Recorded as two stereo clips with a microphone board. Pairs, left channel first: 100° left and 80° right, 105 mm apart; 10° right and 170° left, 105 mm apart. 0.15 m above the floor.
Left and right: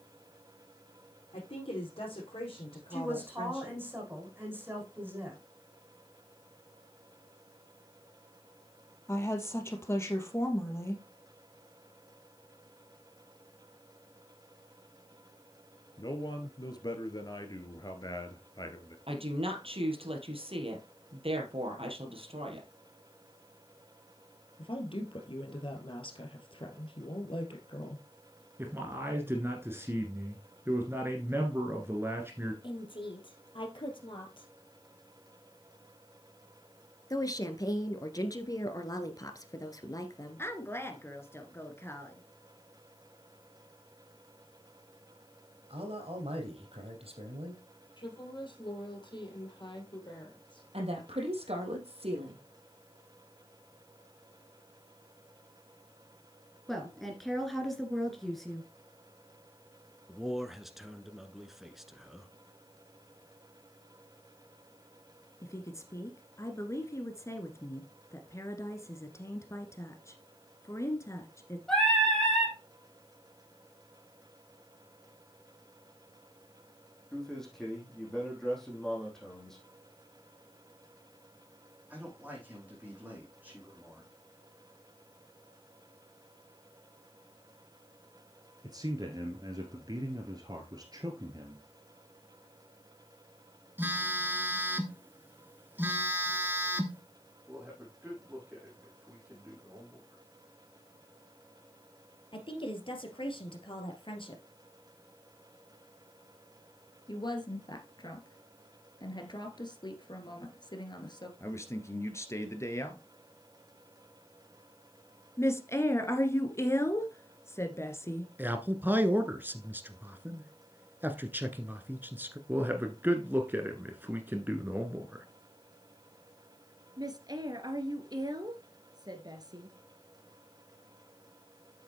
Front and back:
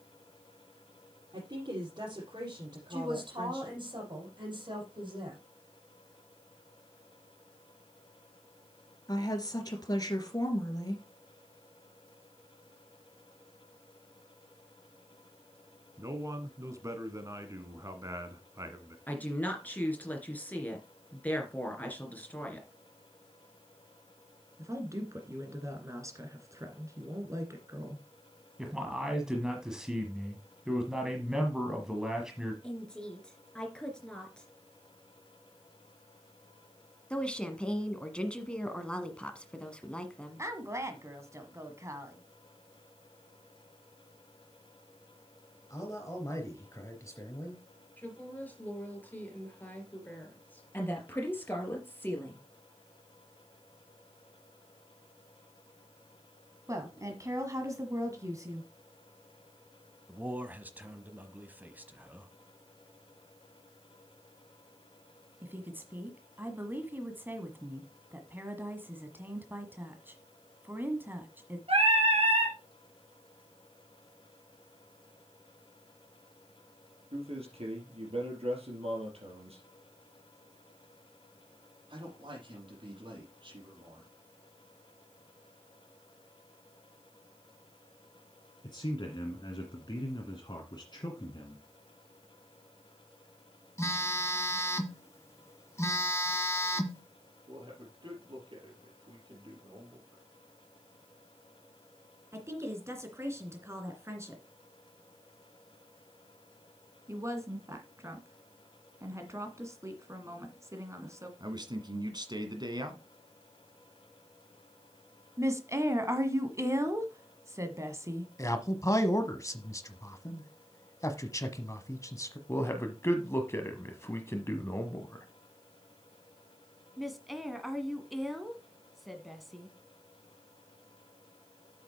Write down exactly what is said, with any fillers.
I think it is desecration to call She was that tall friendship. and supple and self-possessed. I had such a pleasure formerly. No one knows better than I do how mad I have been. I do not choose to let you see it, therefore I shall destroy it. If I do put you into that mask I have threatened, you won't like it, girl. If my eyes did not deceive me, there was not a member of the Latchmere... Indeed, I could not. There is champagne, or ginger beer, or lollipops for those who like them. I'm glad girls don't go to college. Allah Almighty, he cried despairingly. Chivalrous loyalty and high forbearance. And that pretty scarlet ceiling. Well, Aunt Carol, how does the world use you? The war has turned an ugly face to her. If he could speak, I believe he would say with me that paradise is attained by touch. For in touch it... Truth is, Kitty, you better dress in monotones. I don't like him to be late, she remarked. It seemed to him as if the beating of his heart was choking him. We'll have a good look at it if we can do no more. I think it is desecration to call that friendship. He was, in fact, drunk, and had dropped asleep for a moment, sitting on the sofa. I was thinking you'd stay the day out. Miss Eyre, are you ill? Said Bessie. Apple pie order, said Mister Boffin, after checking off each inscription. We'll have a good look at him if we can do no more. Miss Eyre, are you ill? Said Bessie.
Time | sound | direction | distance
1.3 | a woman speaking | 125° left | 5 m
2.9 | a woman speaking | 150° right | 6.5 m
9.1 | a woman speaking | 40° left | 2.5 m
16.0 | a man speaking | 125° left | 1.5 m
19.1 | a woman speaking | 85° right | 3 m
24.6 | a woman speaking | 115° left | 2.0 m
28.6 | a man speaking | 115° right | 1.6 m
32.6 | a woman speaking | 70° left | 3 m
37.1 | a woman speaking | 65° left | 1.4 m
40.4 | a woman speaking | 140° left | 1.5 m
45.7 | a man speaking | 70° right | 4 m
48.0 | a woman speaking | 60° left | 4 m
50.7 | a woman speaking | 80° right | 3.5 m
56.7 | a woman speaking | 170° right | 1.8 m
60.1 | a man speaking | 160° right | 1.0 m
65.4 | a woman speaking | 120° left | 1.3 m
71.7 | singing | 175° right | 3.5 m
77.1 | a man speaking | 175° right | 4.5 m
81.9 | a man speaking | 155° right | 5.5 m
88.6 | a man speaking | 40° right | 1.6 m
93.8 | a phone buzzing | 35° right | 1.4 m
97.5 | a man speaking | 155° right | 5.5 m
102.3 | a woman speaking | 110° left | 2.5 m
107.1 | a woman speaking | 120° left | 1.8 m
111.4 | a man speaking | 150° left | 1.6 m
115.4 | a woman speaking | 140° left | 1.3 m
118.4 | a man speaking | 30° right | 1.1 m
122.5 | a man speaking | 35° right | 1.1 m
127.0 | a woman speaking | 100° right | 1.6 m